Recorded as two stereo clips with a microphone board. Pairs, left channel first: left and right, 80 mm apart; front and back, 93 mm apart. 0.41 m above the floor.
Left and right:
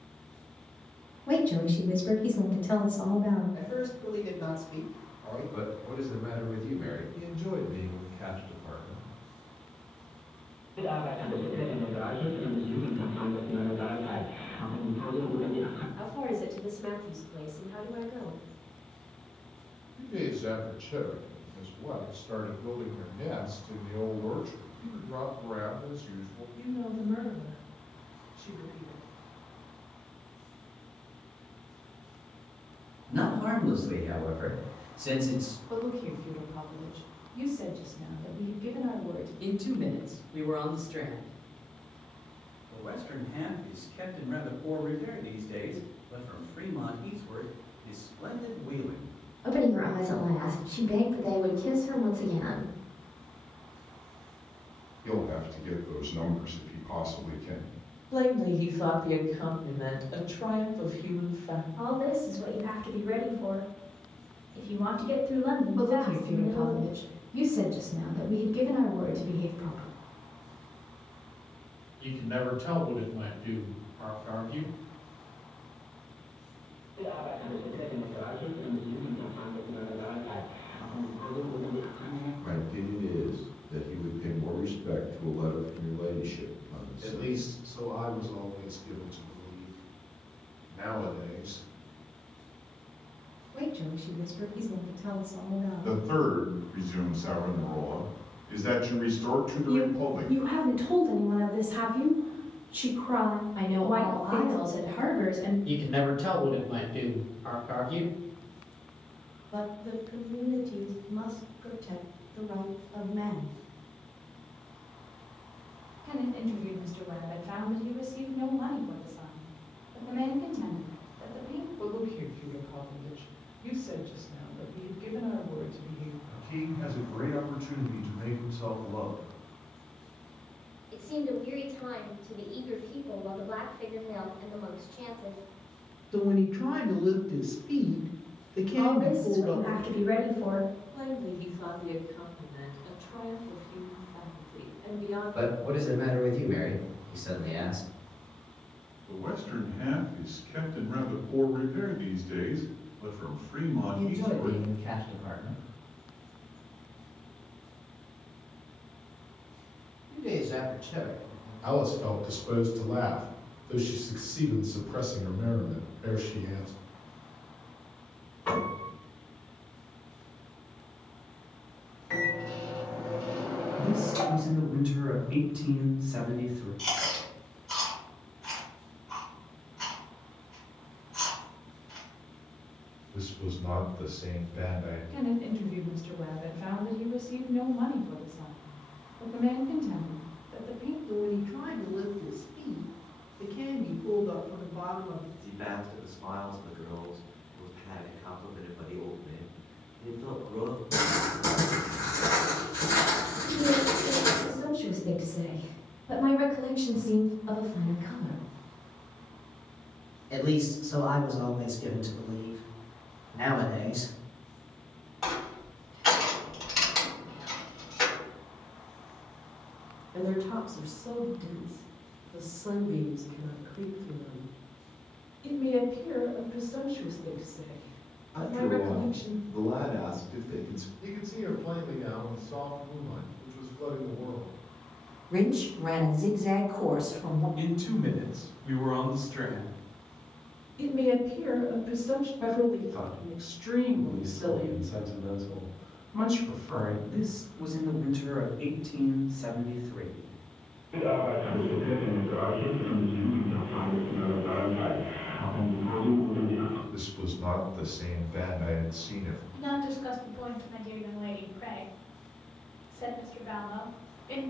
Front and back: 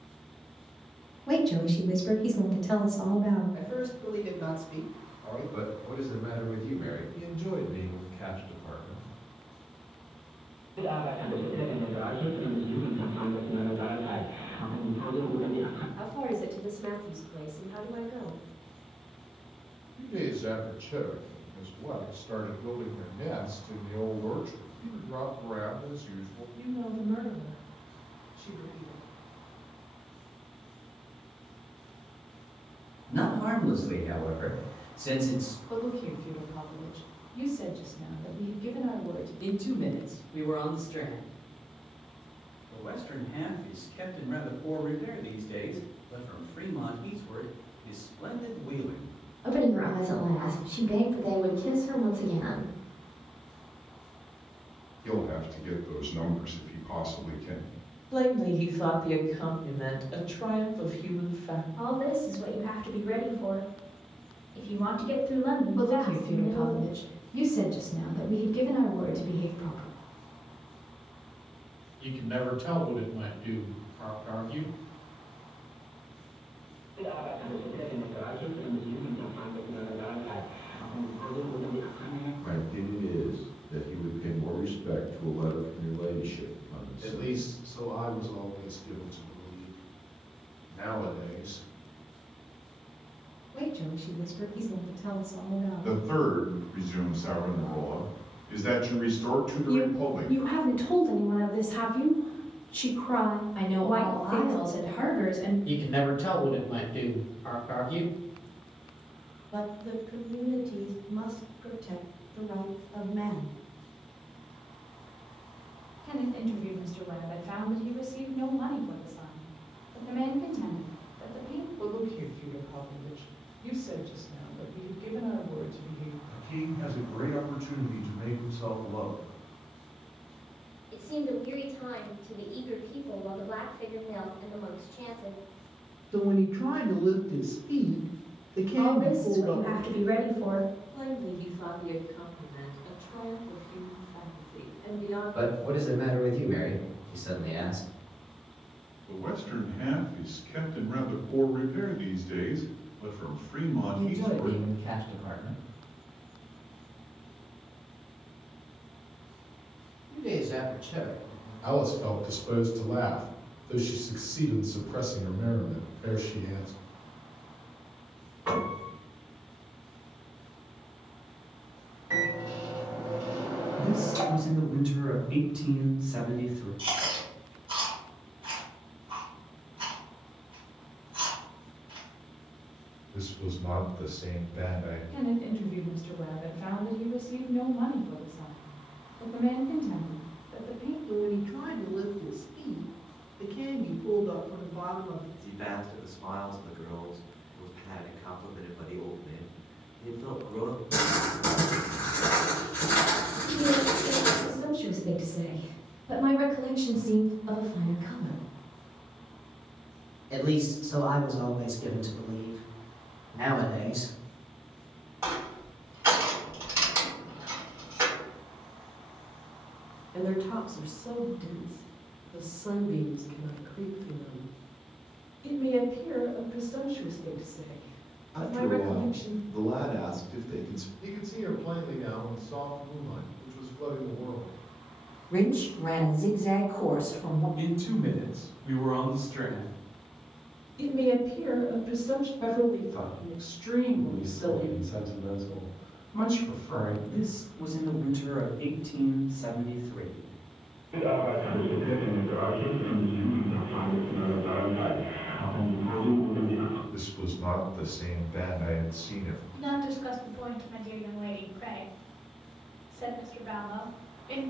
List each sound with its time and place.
1.3 s a woman speaking: 85° left, 0.8 m
3.5 s a man speaking: 115° left, 1.2 m
5.5 s a man speaking: 170° left, 1.5 m
7.1 s a man speaking: 25° left, 0.9 m
10.8 s a man speaking: 155° left, 0.9 m
16.0 s a woman speaking: 165° left, 1.1 m
20.0 s a man speaking: 175° left, 0.9 m
26.6 s a woman speaking: 150° left, 1.0 m
33.1 s a man speaking: 35° right, 1.6 m
35.7 s a woman speaking: 45° left, 1.2 m
39.4 s a man speaking: 20° right, 0.8 m
42.7 s a man speaking: 55° left, 0.9 m
49.4 s a woman speaking: 130° left, 1.6 m
55.0 s a man speaking: 90° left, 1.2 m
58.1 s a woman speaking: 80° left, 1.1 m
61.8 s a woman speaking: 55° right, 1.4 m
65.8 s a woman speaking: 50° right, 1.3 m
72.0 s a man speaking: 95° left, 1.6 m
77.0 s a man speaking: 120° left, 1.2 m
82.4 s a man speaking: 65° left, 1.7 m
87.0 s a man speaking: 45° right, 1.6 m
93.5 s a woman speaking: 35° right, 1.4 m
95.8 s a man speaking: 95° left, 1.6 m
99.7 s a woman speaking: 55° right, 0.9 m
103.5 s a woman speaking: 85° left, 1.2 m
105.7 s a man speaking: 20° left, 0.8 m
109.5 s a woman speaking: 100° left, 1.7 m
116.0 s a woman speaking: 95° right, 1.0 m
121.8 s a woman speaking: 150° left, 1.6 m
126.3 s a man speaking: 150° left, 1.8 m
130.9 s a woman speaking: 20° left, 1.0 m
136.1 s a woman speaking: 165° left, 0.8 m
138.8 s a woman speaking: 145° left, 1.8 m
140.9 s a woman speaking: 55° left, 1.4 m
145.3 s a man speaking: 135° right, 1.8 m
149.1 s a man speaking: 95° right, 1.2 m
153.9 s a man speaking: 135° right, 1.6 m
160.1 s a man speaking: 130° left, 1.0 m
161.6 s a man speaking: 160° right, 1.8 m
168.5 s a piano: 150° left, 1.5 m
172.1 s a microwave: 165° left, 1.4 m
173.8 s a man speaking: 125° right, 1.0 m
176.8 s chewing: 175° left, 1.0 m
183.1 s a man speaking: 150° left, 1.5 m
185.1 s a woman speaking: 35° left, 0.8 m
191.1 s a woman speaking: 125° left, 0.8 m
195.4 s a man speaking: 90° right, 1.0 m
200.9 s writing: 60° left, 1.8 m
203.4 s a woman speaking: 145° left, 1.8 m
210.3 s a man speaking: 135° left, 1.7 m
215.2 s crushing: 175° left, 1.5 m
220.1 s a woman speaking: 120° right, 1.0 m
225.4 s a woman speaking: 140° left, 1.7 m
228.3 s a man speaking: 95° left, 0.9 m
231.0 s a man speaking: 105° left, 1.3 m
235.3 s a woman speaking: 15° right, 0.8 m
237.6 s a man speaking: 160° right, 1.6 m
240.8 s a woman speaking: 150° left, 1.8 m
242.4 s a woman speaking: 15° right, 1.0 m
247.1 s a man speaking: 20° left, 1.4 m
250.9 s a man speaking: 155° right, 1.4 m
256.9 s a man speaking: 30° right, 0.9 m
259.5 s a woman speaking: 100° left, 1.2 m